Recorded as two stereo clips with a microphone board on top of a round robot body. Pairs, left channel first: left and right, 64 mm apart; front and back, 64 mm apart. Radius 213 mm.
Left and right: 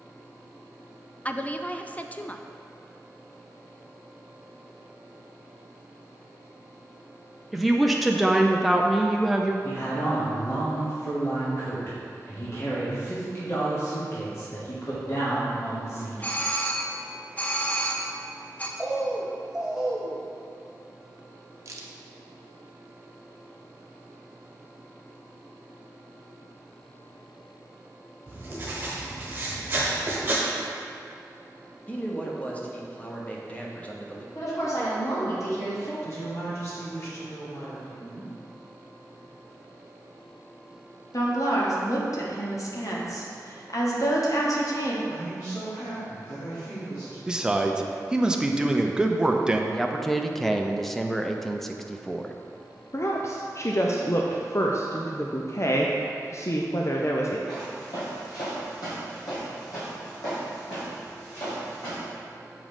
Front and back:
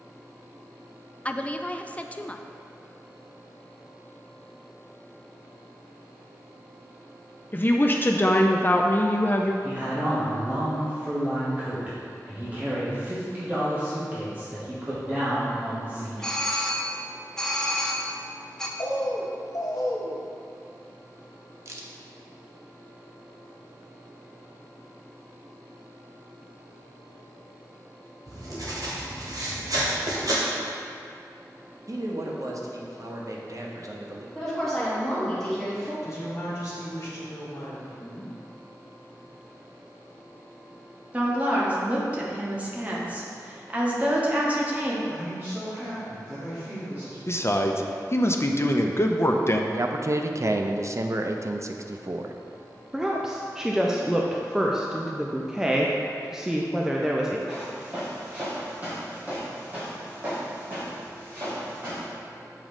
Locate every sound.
1.2 s a woman speaking: 50° left, 0.6 m
7.5 s a woman speaking: straight ahead, 0.6 m
9.6 s a man speaking: 120° left, 1.6 m
16.2 s a doorbell: 70° left, 1.1 m
18.8 s a bird: 10° right, 1.4 m
21.6 s a crack: 135° right, 0.6 m
28.3 s writing: 155° right, 1.1 m
31.9 s a man speaking: 155° left, 1.2 m
34.4 s a woman speaking: 85° left, 1.6 m
36.0 s a woman speaking: 45° left, 2 m
41.1 s a woman speaking: 115° left, 1.5 m
45.1 s a man speaking: 120° left, 1.8 m
47.3 s a man speaking: 15° right, 0.7 m
49.7 s a man speaking: 175° left, 0.7 m
52.9 s a woman speaking: 100° left, 0.7 m
57.5 s footsteps: 105° left, 1.2 m; by 62.1 s 120° left, 3.5 m